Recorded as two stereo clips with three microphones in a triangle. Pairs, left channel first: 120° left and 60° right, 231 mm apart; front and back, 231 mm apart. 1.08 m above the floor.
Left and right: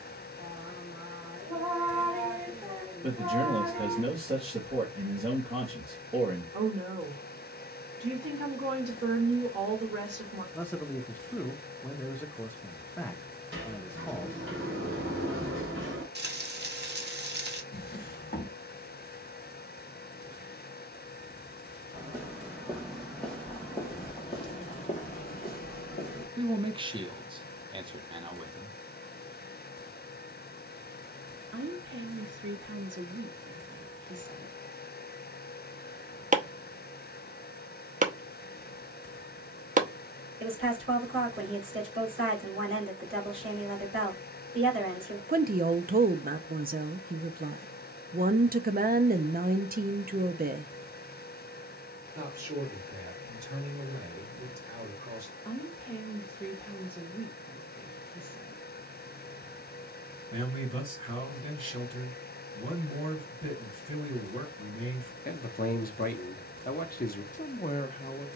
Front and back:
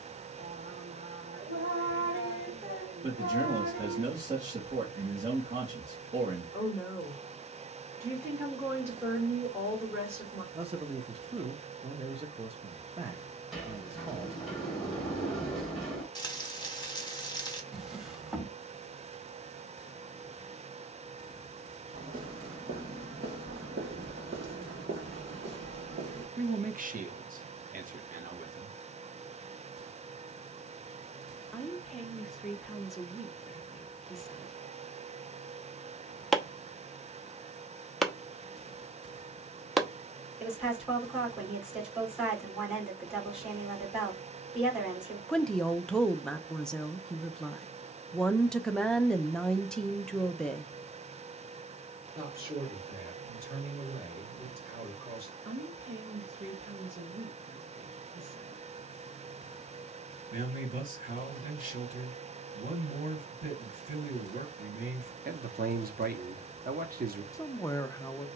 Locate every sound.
0.4 s singing: 120° right, 3 m
3.0 s a man speaking: 125° right, 2 m
6.5 s a woman speaking: 100° right, 1.9 m
10.5 s a man speaking: 170° right, 0.7 m
13.5 s a sliding door: 90° right, 2.5 m
16.1 s frying: 65° right, 1.0 m
17.7 s a drawer: 95° left, 1.0 m
21.9 s footsteps: 135° right, 2 m; by 26.3 s 145° left, 1.9 m
26.4 s a man speaking: 130° right, 0.6 m
31.5 s a woman speaking: 90° right, 1.0 m
36.3 s chopping: 90° right, 0.6 m
40.4 s a woman speaking: 95° right, 2.5 m
45.3 s a woman speaking: 85° right, 0.5 m
52.1 s a man speaking: 105° right, 2.5 m
55.5 s a woman speaking: 160° right, 1.4 m
60.3 s a man speaking: 125° right, 3.5 m
65.2 s a man speaking: 150° left, 0.8 m
67.3 s a man speaking: 75° left, 0.6 m